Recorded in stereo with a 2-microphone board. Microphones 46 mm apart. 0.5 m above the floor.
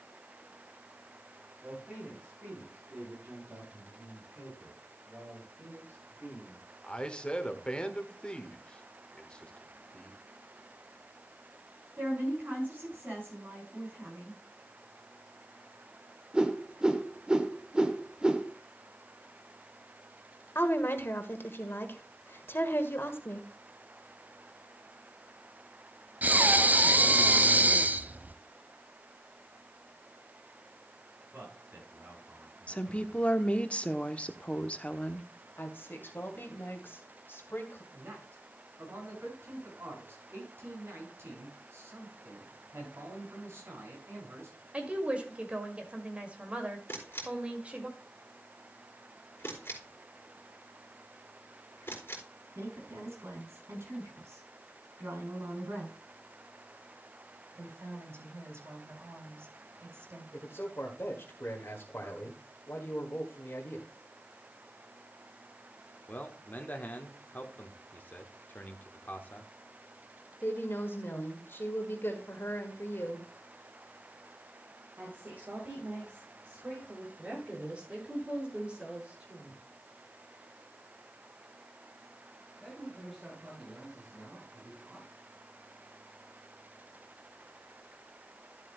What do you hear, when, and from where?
1.6 s a man speaking: 45° right (ahead or behind), 5 m; by 6.6 s 55° right (ahead or behind), 8 m
6.8 s a man speaking: 20° left (ahead or behind), 1.2 m
12.0 s a woman speaking: 45° right (ahead or behind), 5 m
16.3 s a whoosh: 20° right (ahead or behind), 0.9 m
20.6 s a woman speaking: 55° left (ahead or behind), 1.5 m
26.2 s breathing: 40° right (ahead or behind), 0.6 m
31.3 s a man speaking: 50° right (ahead or behind), 7 m
32.7 s a woman speaking: 30° left (ahead or behind), 0.7 m
35.6 s a woman speaking: 50° left (ahead or behind), 2.5 m
37.9 s a man speaking: 60° right (ahead or behind), 5 m
44.7 s a woman speaking: 30° right (ahead or behind), 1.9 m
46.9 s a camera shutter: 55° left (ahead or behind), 4 m
52.5 s a woman speaking: 80° right, 7 m
57.5 s a woman speaking: 65° right (ahead or behind), 4 m
60.3 s a man speaking: 50° left (ahead or behind), 1.7 m
66.1 s a man speaking: 40° left (ahead or behind), 1.1 m
70.4 s a woman speaking: 55° left (ahead or behind), 1.7 m
75.0 s a woman speaking: 50° right (ahead or behind), 3 m
77.2 s a woman speaking: 30° right (ahead or behind), 7.5 m
82.6 s a man speaking: 20° right (ahead or behind), 5 m